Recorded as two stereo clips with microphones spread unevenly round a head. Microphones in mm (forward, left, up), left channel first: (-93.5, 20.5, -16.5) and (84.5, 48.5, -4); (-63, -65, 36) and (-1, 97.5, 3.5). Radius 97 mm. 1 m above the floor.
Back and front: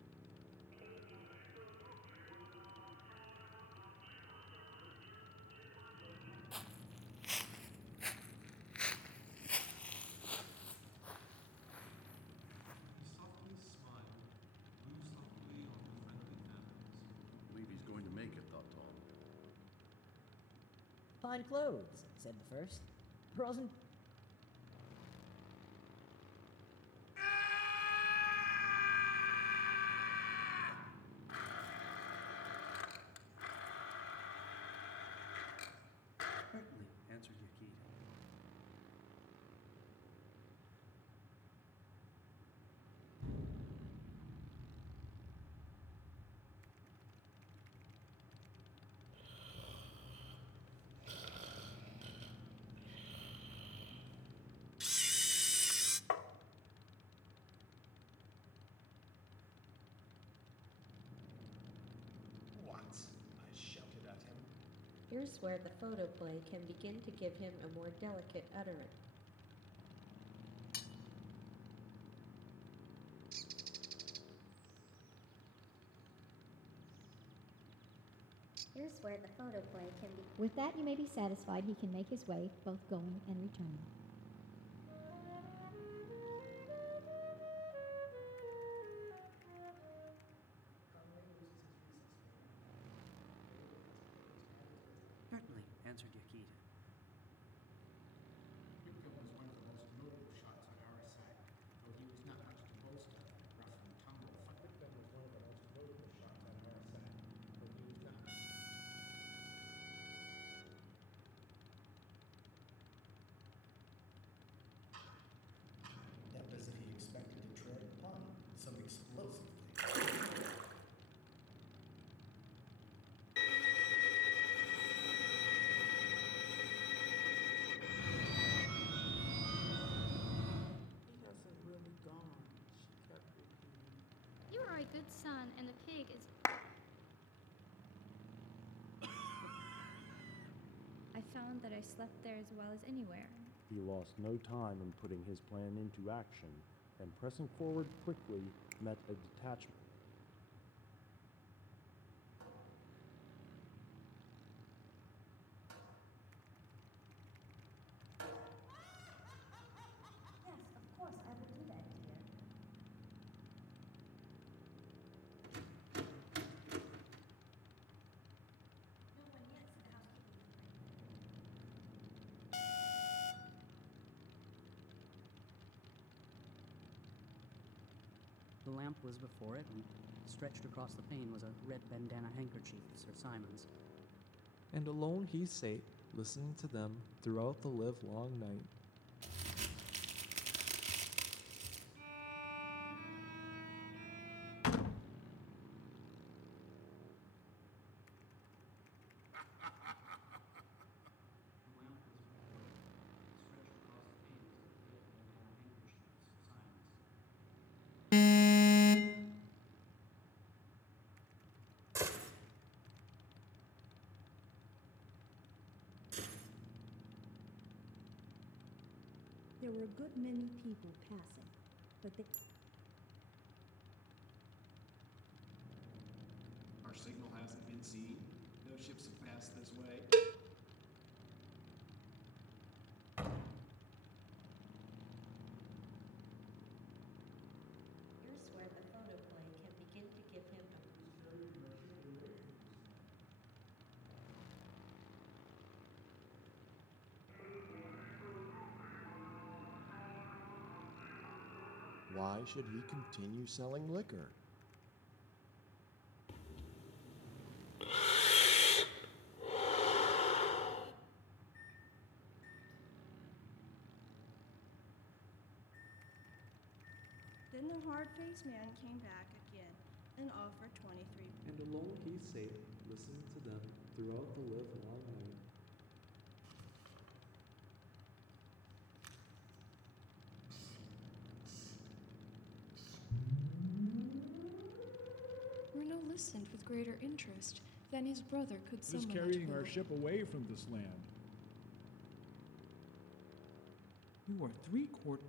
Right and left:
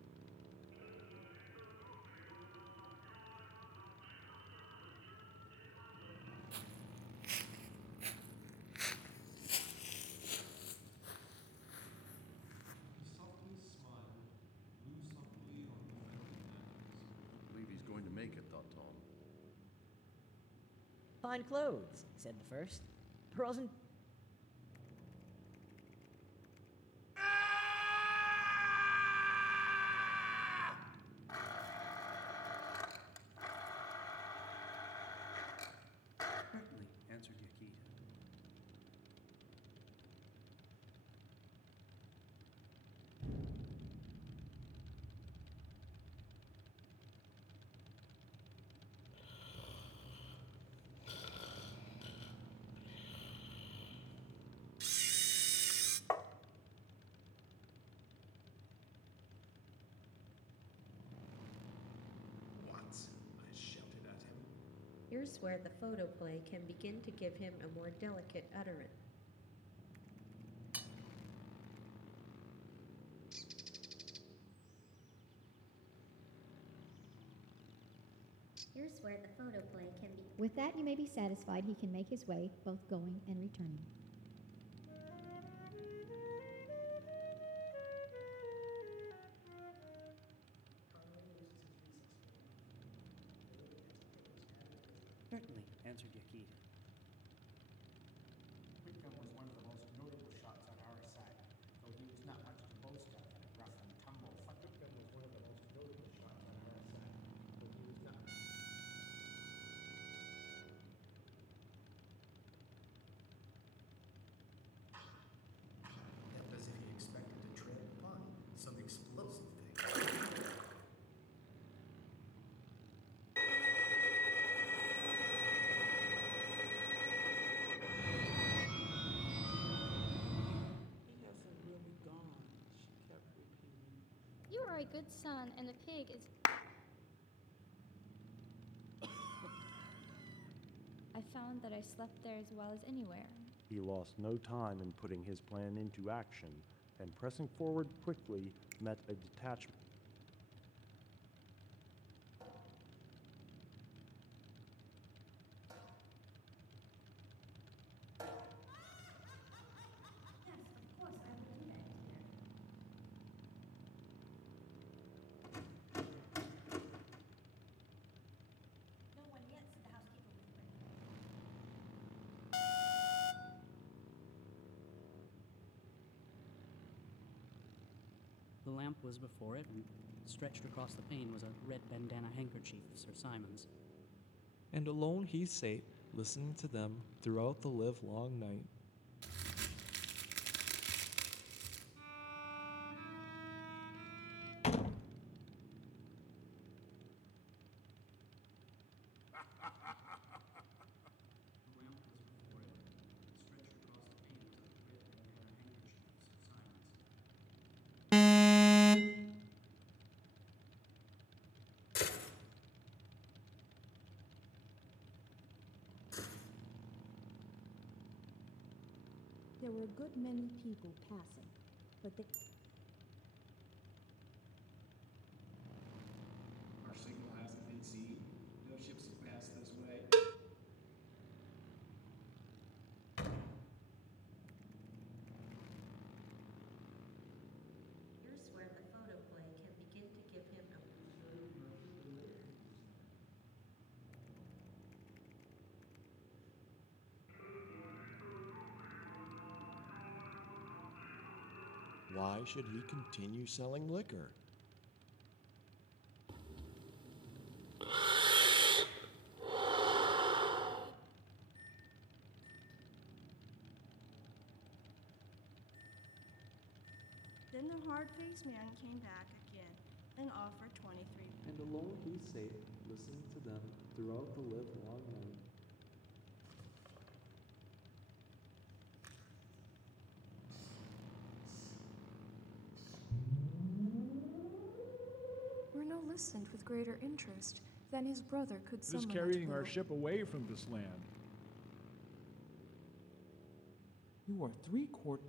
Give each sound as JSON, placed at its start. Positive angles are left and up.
{"t": 0.7, "sound": "singing", "azimuth_deg": 60, "distance_m": 9.0}
{"t": 6.5, "sound": "footsteps", "azimuth_deg": 95, "distance_m": 2.0}
{"t": 12.8, "sound": "a man speaking", "azimuth_deg": 5, "distance_m": 9.0}
{"t": 17.2, "sound": "a man speaking", "azimuth_deg": -140, "distance_m": 1.7}
{"t": 21.2, "sound": "a man speaking", "azimuth_deg": 140, "distance_m": 0.8}
{"t": 22.7, "sound": "breathing", "azimuth_deg": -130, "distance_m": 6.0}
{"t": 27.2, "sound": "a scream", "azimuth_deg": 155, "distance_m": 5.0}
{"t": 31.3, "sound": "a blender", "azimuth_deg": 175, "distance_m": 3.0}
{"t": 36.5, "sound": "a man speaking", "azimuth_deg": -135, "distance_m": 2.5}
{"t": 43.2, "sound": "an explosion", "azimuth_deg": 15, "distance_m": 9.0}
{"t": 49.1, "sound": "snoring", "azimuth_deg": -50, "distance_m": 3.5}
{"t": 54.8, "sound": "a camera shutter", "azimuth_deg": 95, "distance_m": 1.0}
{"t": 56.1, "sound": "tapping", "azimuth_deg": 180, "distance_m": 1.2}
{"t": 62.5, "sound": "a man speaking", "azimuth_deg": -80, "distance_m": 4.5}
{"t": 65.1, "sound": "a woman speaking", "azimuth_deg": -60, "distance_m": 1.7}
{"t": 70.7, "sound": "cutlery clinking", "azimuth_deg": 150, "distance_m": 1.5}
{"t": 73.3, "sound": "a bird", "azimuth_deg": -25, "distance_m": 1.1}
{"t": 78.8, "sound": "a woman speaking", "azimuth_deg": 85, "distance_m": 1.9}
{"t": 80.4, "sound": "a woman speaking", "azimuth_deg": 65, "distance_m": 0.9}
{"t": 84.8, "sound": "a flute", "azimuth_deg": -55, "distance_m": 1.9}
{"t": 90.9, "sound": "a man speaking", "azimuth_deg": -125, "distance_m": 6.0}
{"t": 95.3, "sound": "a man speaking", "azimuth_deg": 15, "distance_m": 1.7}
{"t": 98.8, "sound": "a man speaking", "azimuth_deg": 175, "distance_m": 9.5}
{"t": 104.6, "sound": "a man speaking", "azimuth_deg": -130, "distance_m": 3.5}
{"t": 108.3, "sound": "a trumpet", "azimuth_deg": 90, "distance_m": 2.0}
{"t": 114.9, "sound": "ticking", "azimuth_deg": -10, "distance_m": 8.0}
{"t": 116.3, "sound": "a man speaking", "azimuth_deg": -115, "distance_m": 5.5}
{"t": 119.8, "sound": "a splash", "azimuth_deg": 25, "distance_m": 3.5}
{"t": 123.4, "sound": "a violin", "azimuth_deg": 170, "distance_m": 1.0}
{"t": 127.8, "sound": "a phone ringing", "azimuth_deg": -15, "distance_m": 7.5}
{"t": 131.1, "sound": "a woman speaking", "azimuth_deg": 125, "distance_m": 4.0}
{"t": 134.5, "sound": "a woman speaking", "azimuth_deg": 180, "distance_m": 1.3}
{"t": 136.4, "sound": "a clap", "azimuth_deg": -95, "distance_m": 0.9}
{"t": 139.0, "sound": "a cough", "azimuth_deg": 5, "distance_m": 2.5}
{"t": 141.1, "sound": "a woman speaking", "azimuth_deg": -45, "distance_m": 1.0}
{"t": 143.7, "sound": "a man speaking", "azimuth_deg": 150, "distance_m": 0.5}
{"t": 148.7, "sound": "a finger snap", "azimuth_deg": 35, "distance_m": 1.4}
{"t": 152.4, "sound": "a cupboard door", "azimuth_deg": -5, "distance_m": 7.0}
{"t": 158.7, "sound": "laughter", "azimuth_deg": -80, "distance_m": 9.5}
{"t": 160.4, "sound": "a woman speaking", "azimuth_deg": 75, "distance_m": 7.0}
{"t": 165.4, "sound": "a rattle", "azimuth_deg": -35, "distance_m": 2.0}
{"t": 169.1, "sound": "a woman speaking", "azimuth_deg": 160, "distance_m": 8.0}
{"t": 172.5, "sound": "an alarm", "azimuth_deg": -115, "distance_m": 0.9}
{"t": 178.7, "sound": "a man speaking", "azimuth_deg": -60, "distance_m": 0.5}
{"t": 184.7, "sound": "a man speaking", "azimuth_deg": -140, "distance_m": 0.6}
{"t": 189.2, "sound": "a crack", "azimuth_deg": 60, "distance_m": 3.0}
{"t": 192.0, "sound": "a violin", "azimuth_deg": 50, "distance_m": 6.0}
{"t": 194.6, "sound": "a door slam", "azimuth_deg": -165, "distance_m": 0.9}
{"t": 199.3, "sound": "laughter", "azimuth_deg": -30, "distance_m": 1.2}
{"t": 201.7, "sound": "a man speaking", "azimuth_deg": -75, "distance_m": 8.0}
{"t": 208.1, "sound": "an alarm", "azimuth_deg": 150, "distance_m": 1.2}
{"t": 211.9, "sound": "a gunshot", "azimuth_deg": -65, "distance_m": 2.5}
{"t": 216.1, "sound": "a gunshot", "azimuth_deg": -40, "distance_m": 2.5}
{"t": 219.6, "sound": "a woman speaking", "azimuth_deg": -40, "distance_m": 1.1}
{"t": 222.3, "sound": "a bicycle bell", "azimuth_deg": 75, "distance_m": 4.0}
{"t": 226.8, "sound": "a man speaking", "azimuth_deg": 95, "distance_m": 8.0}
{"t": 230.1, "sound": "a cowbell", "azimuth_deg": 55, "distance_m": 0.5}
{"t": 233.2, "sound": "a door slam", "azimuth_deg": -70, "distance_m": 3.0}
{"t": 238.2, "sound": "a woman speaking", "azimuth_deg": 60, "distance_m": 7.0}
{"t": 240.9, "sound": "a man speaking", "azimuth_deg": -35, "distance_m": 9.5}
{"t": 247.3, "sound": "singing", "azimuth_deg": -95, "distance_m": 9.5}
{"t": 252.1, "sound": "a man speaking", "azimuth_deg": -55, "distance_m": 0.8}
{"t": 256.3, "sound": "breathing", "azimuth_deg": 135, "distance_m": 1.8}
{"t": 261.5, "sound": "a microwave", "azimuth_deg": -170, "distance_m": 6.0}
{"t": 267.5, "sound": "a woman speaking", "azimuth_deg": -125, "distance_m": 1.7}
{"t": 271.4, "sound": "a man speaking", "azimuth_deg": -40, "distance_m": 2.0}
{"t": 276.4, "sound": "writing", "azimuth_deg": -10, "distance_m": 5.5}
{"t": 283.1, "sound": "a whoosh", "azimuth_deg": -175, "distance_m": 4.5}
{"t": 285.7, "sound": "a woman speaking", "azimuth_deg": 140, "distance_m": 1.7}
{"t": 288.9, "sound": "a man speaking", "azimuth_deg": 155, "distance_m": 0.9}
{"t": 294.3, "sound": "a woman speaking", "azimuth_deg": 180, "distance_m": 1.0}